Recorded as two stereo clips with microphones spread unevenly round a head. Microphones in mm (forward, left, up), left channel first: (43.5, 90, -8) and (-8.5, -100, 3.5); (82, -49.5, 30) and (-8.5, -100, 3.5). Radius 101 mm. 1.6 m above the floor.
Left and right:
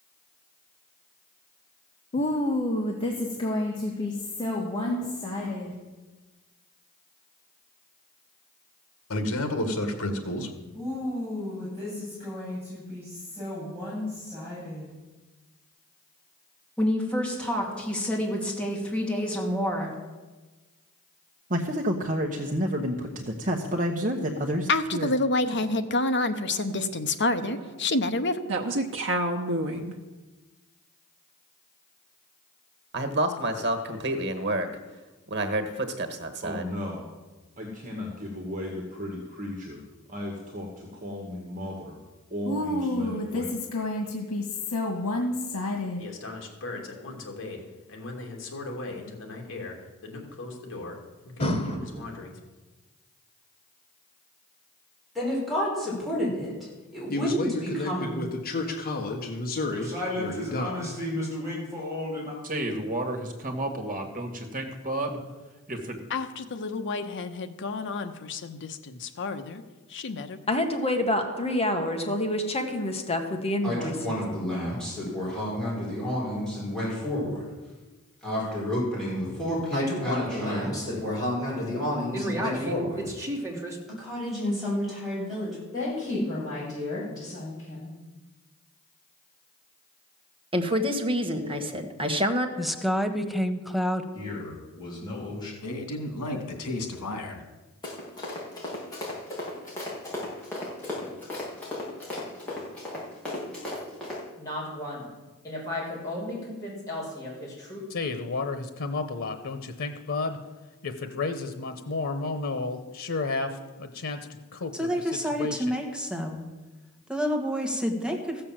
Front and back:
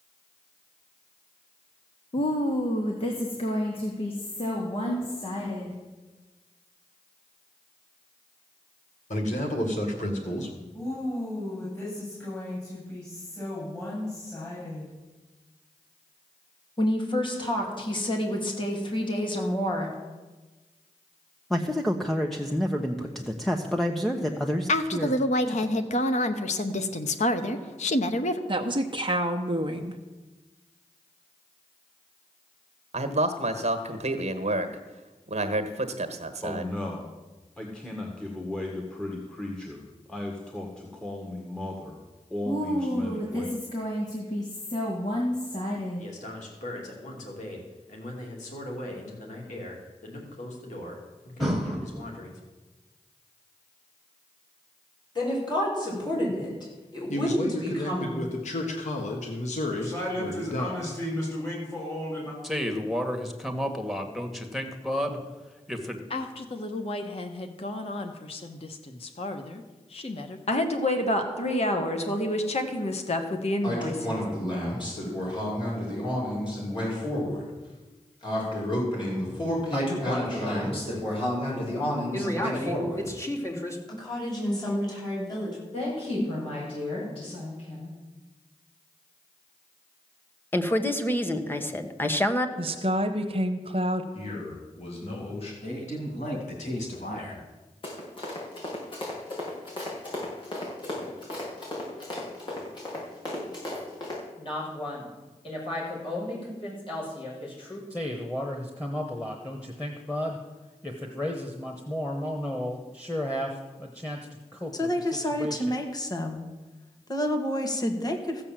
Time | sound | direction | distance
2.1 | a woman speaking | 20° left | 0.8 m
9.1 | a man speaking | 60° left | 2.0 m
10.7 | a woman speaking | 30° right | 8.5 m
16.8 | a woman speaking | 10° right | 3 m
21.5 | a man speaking | 55° right | 1.0 m
24.7 | a woman speaking | 40° left | 0.8 m
28.5 | a woman speaking | 105° right | 0.9 m
32.9 | a man speaking | 135° right | 1.3 m
36.4 | a man speaking | 55° right | 1.9 m
42.5 | a woman speaking | 75° left | 1.8 m
46.0 | a man speaking | 50° left | 3 m
51.4 | breathing | 85° left | 1.5 m
55.1 | a woman speaking | 15° right | 5 m
57.1 | a man speaking | 30° left | 1.5 m
59.7 | a man speaking | 30° right | 6.5 m
62.4 | a man speaking | 60° right | 2 m
66.1 | a woman speaking | 50° left | 1.1 m
70.5 | a woman speaking | 15° left | 1.6 m
73.6 | a man speaking | 15° right | 5 m
79.7 | a man speaking | straight ahead | 7 m
82.1 | a man speaking | 30° right | 3 m
83.9 | a woman speaking | 20° right | 8.5 m
85.7 | a woman speaking | straight ahead | 7.5 m
90.5 | a woman speaking | 40° right | 1.3 m
92.6 | a woman speaking | 165° left | 0.7 m
94.1 | a man speaking | 5° left | 3.5 m
95.6 | a man speaking | 70° left | 3 m
97.8 | running footsteps | 5° left | 5.5 m
104.4 | a woman speaking | straight ahead | 6 m
107.9 | a man speaking | 100° left | 0.9 m
114.7 | a woman speaking | 20° right | 1.9 m